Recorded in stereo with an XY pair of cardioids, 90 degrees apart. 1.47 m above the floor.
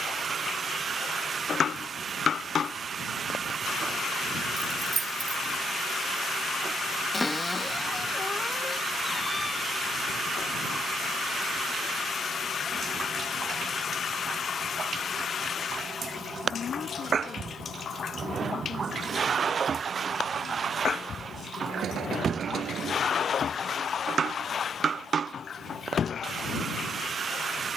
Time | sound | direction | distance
4.6 | keys jangling | 55° right | ?
7.1 | a cupboard door | 20° left | ?
16.5 | a woman speaking | 55° left | ?
21.7 | knocking | 65° right | ?